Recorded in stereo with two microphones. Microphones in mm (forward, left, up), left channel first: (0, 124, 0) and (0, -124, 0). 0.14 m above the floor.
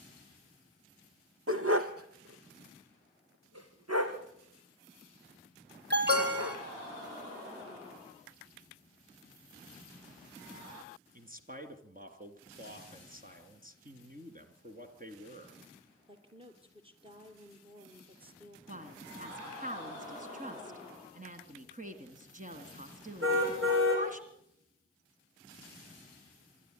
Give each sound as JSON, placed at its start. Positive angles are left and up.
{"t": 1.5, "sound": "a dog barking", "side_deg": -60, "distance_m": 1.3}
{"t": 5.9, "sound": "an alarm", "side_deg": -45, "distance_m": 3.0}
{"t": 11.2, "sound": "a man speaking", "side_deg": -35, "distance_m": 2.5}
{"t": 16.1, "sound": "a woman speaking", "side_deg": -20, "distance_m": 3.0}
{"t": 18.7, "sound": "a woman speaking", "side_deg": -30, "distance_m": 1.8}
{"t": 23.2, "sound": "a car horn", "side_deg": -60, "distance_m": 6.5}